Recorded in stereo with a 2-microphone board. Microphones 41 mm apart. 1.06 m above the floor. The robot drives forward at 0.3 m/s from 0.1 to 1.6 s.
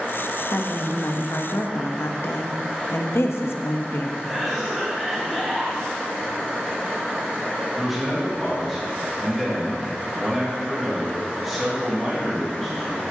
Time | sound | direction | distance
0.5 | a woman speaking | 60° left (ahead or behind) | 1.0 m
4.2 | a cough | 5° left (ahead or behind) | 1.5 m
7.8 | a man speaking | centre (ahead or behind) | 2.5 m